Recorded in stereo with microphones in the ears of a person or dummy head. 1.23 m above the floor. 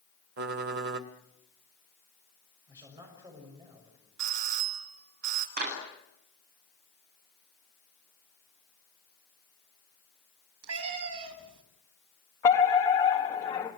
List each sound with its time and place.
0.4 s typing on a keyboard: 50° right (ahead or behind), 1.4 m
2.7 s a man speaking: 20° right (ahead or behind), 6.5 m
4.2 s a doorbell: 65° right (ahead or behind), 3.5 m
5.6 s a clap: 45° right (ahead or behind), 8 m
10.6 s a cat meowing: 85° right, 5 m
12.4 s a fire alarm: 20° left (ahead or behind), 3.5 m